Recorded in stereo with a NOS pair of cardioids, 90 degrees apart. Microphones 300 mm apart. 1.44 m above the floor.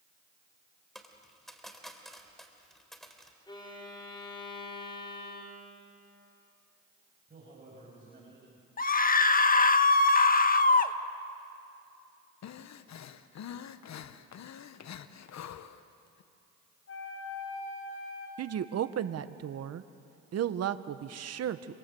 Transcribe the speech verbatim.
Should you open that door, ill luck will be sure to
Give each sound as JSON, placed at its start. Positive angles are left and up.
{"t": 0.9, "sound": "a dropped coin", "azimuth_deg": 0, "distance_m": 3.5}
{"t": 3.5, "sound": "a violin", "azimuth_deg": 15, "distance_m": 6.0}
{"t": 7.3, "sound": "a man speaking", "azimuth_deg": -30, "distance_m": 8.5}
{"t": 8.8, "sound": "a scream", "azimuth_deg": 30, "distance_m": 1.5}
{"t": 12.4, "sound": "breathing", "azimuth_deg": 65, "distance_m": 1.1}
{"t": 16.9, "sound": "a flute", "azimuth_deg": 45, "distance_m": 7.0}
{"t": 18.4, "sound": "a woman speaking", "azimuth_deg": -55, "distance_m": 1.3}